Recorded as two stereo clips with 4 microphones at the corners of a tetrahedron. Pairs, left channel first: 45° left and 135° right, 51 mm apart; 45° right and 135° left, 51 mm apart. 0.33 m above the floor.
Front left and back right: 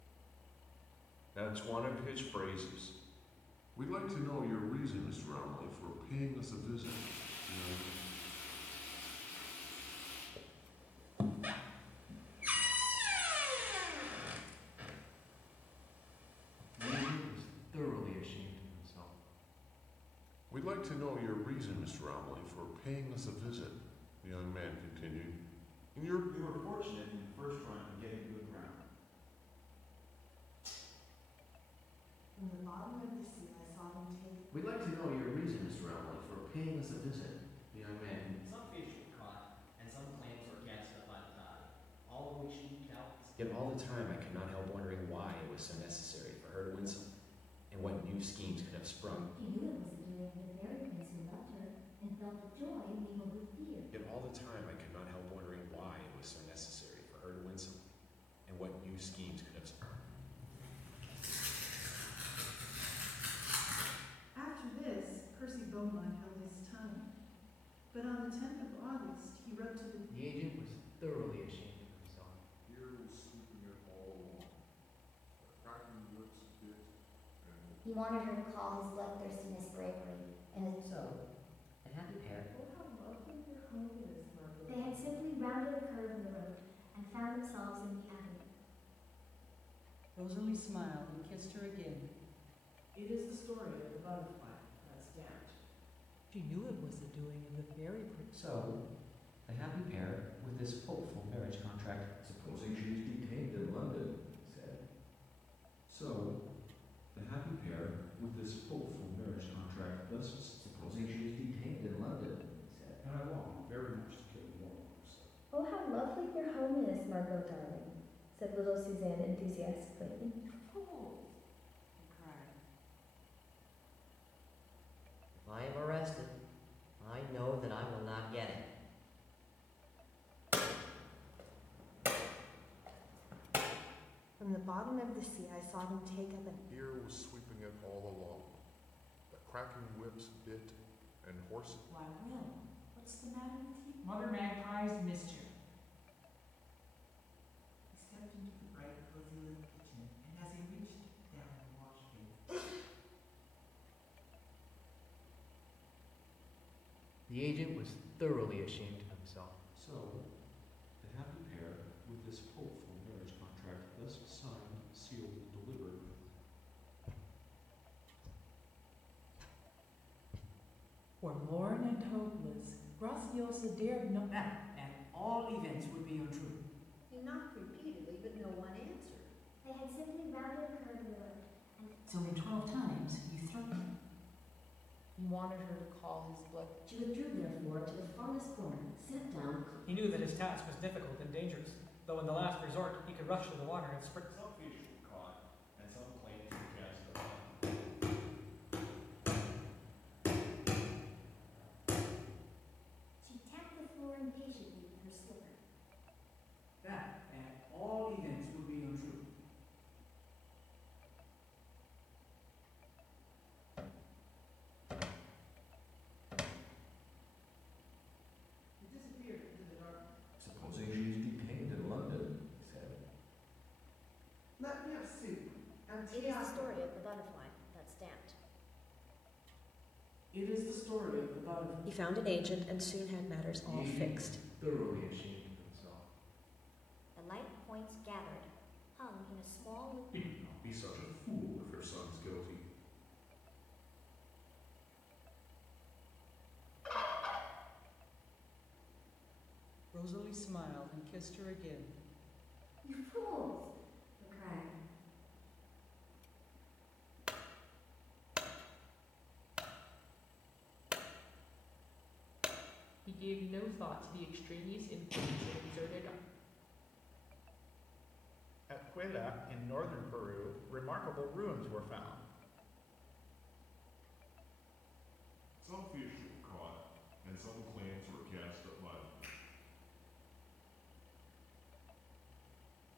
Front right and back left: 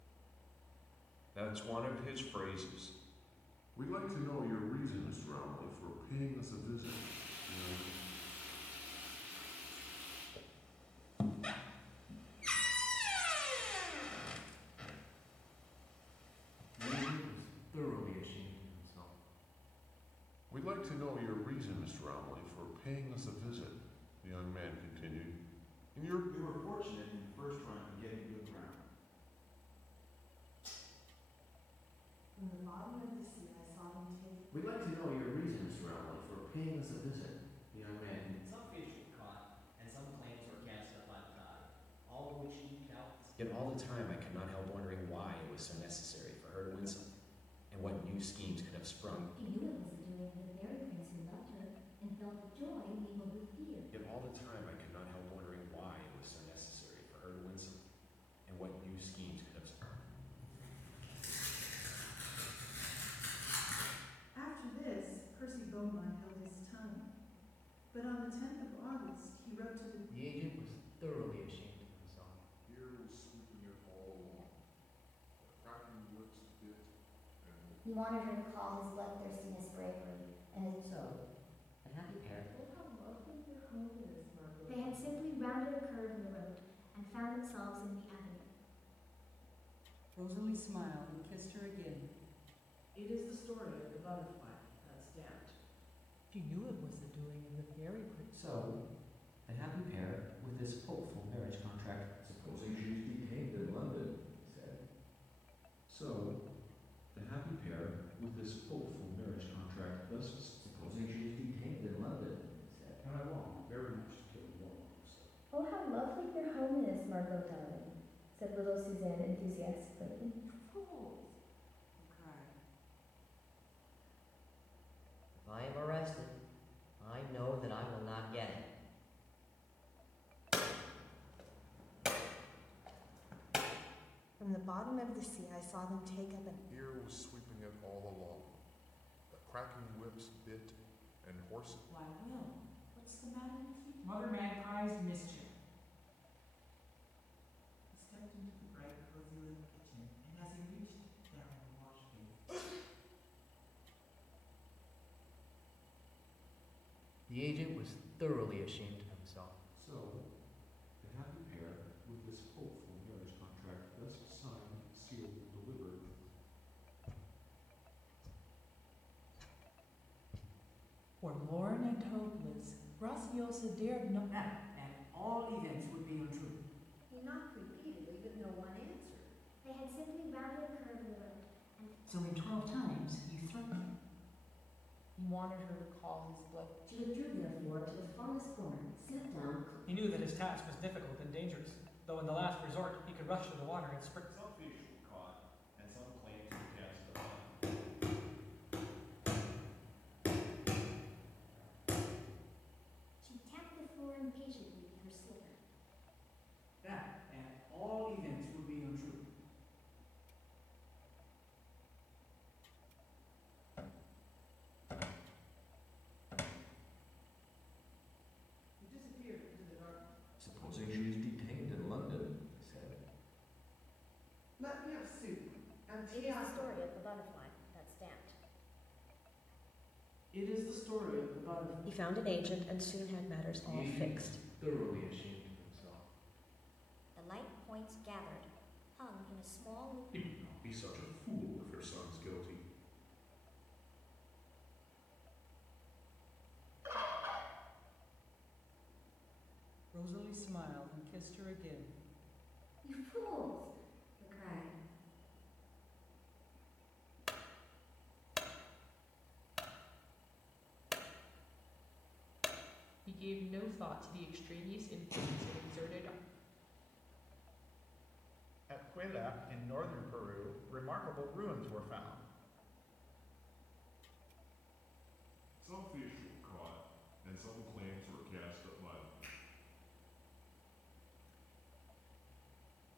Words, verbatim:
That's one of his phrases. We'd like to know your reason, Mister Romilly, for paying us a visit. William was thoroughly ashamed of himself. We'd like to know your reason, Mister Romilly, for paying us a visit, the young man continued. And you're, we were fortunate in the first run of getting good ground. From the bottom of the sea, I saw them take... We'd like to know your reason, Mister Romilly, for paying us a visit, the young man. Some fish were caught, and some clams were cast up by the tide, all of which leaked out. Yet all the time I could not help wondering why it was so necessary for her to win some, and what new schemes could have sprung. He knew it wasn't doing for the very prince who loved her, and felt the joy mingled with fear. Yet all the time I could not help wondering why it was so necessary for her to win some, and what new schemes could have sprung. After this, Percy Beaumont held his tongue. But on the tenth of August, he wrote to the... The agent was thoroughly ashamed of himself. Here was sleeping it all along. The cracking lips bit, and... He wanted her to call his bloodthirstiness bravery, and so, a happy pair. Oh, how lovely your home is, Margaret. They had simply rounded a curve in the road, and found themselves in the avenue. Rosalie smiled and kissed her again. It is the story of the butterfly that's stamped. She knew it was the doing of the fairy prince. So, the happy pair, with this hopeful marriage contract, supposing she's detained in London, he said. So, the happy pair, with this hopeful marriage contract, thus supposing she's detained in London, he said. And I long very much to kill more of her. Oh, how lovely your home is, Margot, darling, said little Suzanne enthusiastically. Fools! he cried. If I am arrested, I know that I will not get it. From the bottom of the sea, I saw them take up an... Ear was sweeping it all along. The cracking whips bit, and horses... Why, Will, what's the matter with you? Mother Magpie's mischief. He stepped into the bright, cozy little kitchen, and as he reached down the wash basin... The agent was thoroughly ashamed of himself. So, the happy pair, with this hopeful marriage contract, thus signed, sealed, and delivered. Forlorn and hopeless, Graciosa dared not, and all events would be untrue. He knocked repeatedly, but no one answered. They had simply rounded a curve in the road, and so in twelve times he threatened. He wanted her to call his bluff. She withdrew, therefore, to the farthest corner, sat down. He knew that his task was difficult and dangerous, though in the last resort he could rush to the water and sprint. Some fish were caught, and some clams were cast up. She tapped the floor impatiently with her slipper. That, and all events would be untrue. Supposing she is detained in London, he said. Let me have soup. And it is the story of the butterfly that's stamped. It is the story of the butterfly. He found an agent and soon had matters all he fixed. Thoroughly ashamed of himself. The light points gathered, hung in a small... You would not be such a fool if your son's guilty. Rosalie smiled and kissed her again. You fools! he cried. He gave no thought to the extraneous influence it exerted. At Puebla, in northern Peru, remarkable ruins were found. Some fish were caught, and some clams were cast up by them.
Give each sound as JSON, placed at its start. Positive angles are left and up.
{"t": 1.4, "sound": "a man speaking", "azimuth_deg": 70, "distance_m": 1.5}
{"t": 3.8, "sound": "a man speaking", "azimuth_deg": -40, "distance_m": 2.5}
{"t": 6.8, "sound": "frying", "azimuth_deg": 80, "distance_m": 4.0}
{"t": 10.4, "sound": "a squeak", "azimuth_deg": -105, "distance_m": 0.8}
{"t": 16.8, "sound": "a man speaking", "azimuth_deg": -20, "distance_m": 2.0}
{"t": 20.5, "sound": "a man speaking", "azimuth_deg": 150, "distance_m": 1.2}
{"t": 26.3, "sound": "a man speaking", "azimuth_deg": -95, "distance_m": 2.5}
{"t": 30.6, "sound": "cutlery clinking", "azimuth_deg": -100, "distance_m": 6.0}
{"t": 32.4, "sound": "a woman speaking", "azimuth_deg": 120, "distance_m": 3.5}
{"t": 34.5, "sound": "a man speaking", "azimuth_deg": -35, "distance_m": 3.0}
{"t": 38.5, "sound": "a man speaking", "azimuth_deg": 105, "distance_m": 6.5}
{"t": 43.4, "sound": "a man speaking", "azimuth_deg": -110, "distance_m": 1.6}
{"t": 49.4, "sound": "a woman speaking", "azimuth_deg": -130, "distance_m": 4.0}
{"t": 53.9, "sound": "a man speaking", "azimuth_deg": -30, "distance_m": 1.7}
{"t": 59.8, "sound": "tearing paper", "azimuth_deg": -85, "distance_m": 3.5}
{"t": 64.3, "sound": "a woman speaking", "azimuth_deg": -70, "distance_m": 3.5}
{"t": 70.1, "sound": "a man speaking", "azimuth_deg": 5, "distance_m": 1.5}
{"t": 72.7, "sound": "a man speaking", "azimuth_deg": 35, "distance_m": 5.0}
{"t": 77.8, "sound": "a woman speaking", "azimuth_deg": 125, "distance_m": 1.9}
{"t": 80.8, "sound": "a man speaking", "azimuth_deg": -5, "distance_m": 2.5}
{"t": 82.5, "sound": "a woman speaking", "azimuth_deg": 90, "distance_m": 4.5}
{"t": 84.7, "sound": "a woman speaking", "azimuth_deg": -135, "distance_m": 3.0}
{"t": 90.2, "sound": "a woman speaking", "azimuth_deg": 165, "distance_m": 1.6}
{"t": 93.0, "sound": "a woman speaking", "azimuth_deg": -115, "distance_m": 4.0}
{"t": 96.3, "sound": "a woman speaking", "azimuth_deg": 110, "distance_m": 1.0}
{"t": 98.3, "sound": "a man speaking", "azimuth_deg": 160, "distance_m": 2.5}
{"t": 102.2, "sound": "a man speaking", "azimuth_deg": 120, "distance_m": 3.5}
{"t": 105.9, "sound": "a man speaking", "azimuth_deg": 20, "distance_m": 4.0}
{"t": 110.6, "sound": "a man speaking", "azimuth_deg": 140, "distance_m": 2.5}
{"t": 113.0, "sound": "a man speaking", "azimuth_deg": -95, "distance_m": 5.0}
{"t": 115.5, "sound": "a woman speaking", "azimuth_deg": 145, "distance_m": 1.3}
{"t": 120.4, "sound": "a woman speaking", "azimuth_deg": -20, "distance_m": 2.5}
{"t": 125.3, "sound": "a man speaking", "azimuth_deg": -70, "distance_m": 1.2}
{"t": 130.5, "sound": "hammering", "azimuth_deg": -150, "distance_m": 1.6}
{"t": 134.4, "sound": "a woman speaking", "azimuth_deg": -135, "distance_m": 1.0}
{"t": 136.7, "sound": "a man speaking", "azimuth_deg": -160, "distance_m": 1.0}
{"t": 141.9, "sound": "a woman speaking", "azimuth_deg": -100, "distance_m": 3.5}
{"t": 144.0, "sound": "a woman speaking", "azimuth_deg": 155, "distance_m": 3.0}
{"t": 147.9, "sound": "a woman speaking", "azimuth_deg": 0, "distance_m": 4.5}
{"t": 152.5, "sound": "a sneeze", "azimuth_deg": -150, "distance_m": 1.1}
{"t": 157.3, "sound": "a man speaking", "azimuth_deg": 75, "distance_m": 0.9}
{"t": 159.8, "sound": "a man speaking", "azimuth_deg": 140, "distance_m": 3.0}
{"t": 166.0, "sound": "a whoosh", "azimuth_deg": -110, "distance_m": 0.6}
{"t": 171.2, "sound": "a woman speaking", "azimuth_deg": -155, "distance_m": 1.2}
{"t": 174.3, "sound": "a man speaking", "azimuth_deg": 140, "distance_m": 2.5}
{"t": 177.1, "sound": "a woman speaking", "azimuth_deg": 125, "distance_m": 1.7}
{"t": 179.6, "sound": "a woman speaking", "azimuth_deg": 35, "distance_m": 3.5}
{"t": 182.1, "sound": "a woman speaking", "azimuth_deg": -105, "distance_m": 2.5}
{"t": 183.7, "sound": "a snare drum", "azimuth_deg": 135, "distance_m": 1.1}
{"t": 185.2, "sound": "a woman speaking", "azimuth_deg": -10, "distance_m": 1.2}
{"t": 186.9, "sound": "a woman speaking", "azimuth_deg": -65, "distance_m": 3.5}
{"t": 189.9, "sound": "a man speaking", "azimuth_deg": 5, "distance_m": 1.5}
{"t": 194.3, "sound": "a man speaking", "azimuth_deg": 90, "distance_m": 2.0}
{"t": 196.5, "sound": "knocking", "azimuth_deg": 10, "distance_m": 2.5}
{"t": 203.2, "sound": "a woman speaking", "azimuth_deg": 25, "distance_m": 3.0}
{"t": 206.8, "sound": "a man speaking", "azimuth_deg": 35, "distance_m": 5.5}
{"t": 213.8, "sound": "a cupboard door", "azimuth_deg": -70, "distance_m": 0.5}
{"t": 218.8, "sound": "a man speaking", "azimuth_deg": 30, "distance_m": 5.0}
{"t": 220.4, "sound": "a man speaking", "azimuth_deg": -125, "distance_m": 2.5}
{"t": 224.6, "sound": "a woman speaking", "azimuth_deg": 70, "distance_m": 6.0}
{"t": 226.1, "sound": "a woman speaking", "azimuth_deg": -60, "distance_m": 1.3}
{"t": 230.3, "sound": "a woman speaking", "azimuth_deg": -165, "distance_m": 3.0}
{"t": 231.9, "sound": "a woman speaking", "azimuth_deg": -35, "distance_m": 1.0}
{"t": 233.7, "sound": "a man speaking", "azimuth_deg": -155, "distance_m": 4.0}
{"t": 237.2, "sound": "a woman speaking", "azimuth_deg": 55, "distance_m": 1.1}
{"t": 240.1, "sound": "a man speaking", "azimuth_deg": 40, "distance_m": 4.0}
{"t": 246.8, "sound": "a bird", "azimuth_deg": 115, "distance_m": 2.0}
{"t": 249.9, "sound": "a woman speaking", "azimuth_deg": 115, "distance_m": 1.2}
{"t": 252.8, "sound": "a woman speaking", "azimuth_deg": -145, "distance_m": 4.5}
{"t": 257.3, "sound": "a clunk", "azimuth_deg": -120, "distance_m": 0.7}
{"t": 263.1, "sound": "a woman speaking", "azimuth_deg": 65, "distance_m": 1.0}
{"t": 265.1, "sound": "an explosion", "azimuth_deg": -35, "distance_m": 1.4}
{"t": 268.7, "sound": "a man speaking", "azimuth_deg": 95, "distance_m": 1.3}
{"t": 275.6, "sound": "a man speaking", "azimuth_deg": -175, "distance_m": 2.0}
{"t": 279.2, "sound": "a finger snap", "azimuth_deg": -95, "distance_m": 5.5}